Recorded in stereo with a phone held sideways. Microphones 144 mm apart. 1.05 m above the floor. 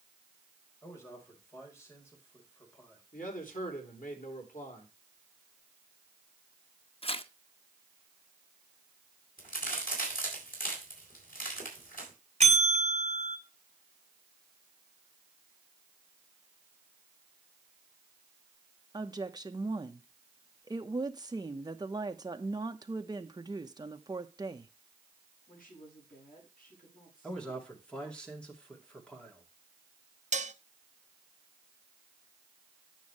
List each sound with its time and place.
0.8 s a man speaking: 20° left (ahead or behind), 4 m
3.1 s a man speaking: 70° left (ahead or behind), 3.5 m
7.0 s tearing paper: 40° left (ahead or behind), 0.6 m
9.4 s a crack: 75° left (ahead or behind), 4 m
12.4 s a bell: 55° right (ahead or behind), 2 m
18.9 s a woman speaking: 30° right (ahead or behind), 1.0 m
25.5 s a woman speaking: 85° left, 6.5 m
27.2 s a man speaking: 5° left (ahead or behind), 2.5 m
30.3 s dishes clattering: 55° right (ahead or behind), 0.7 m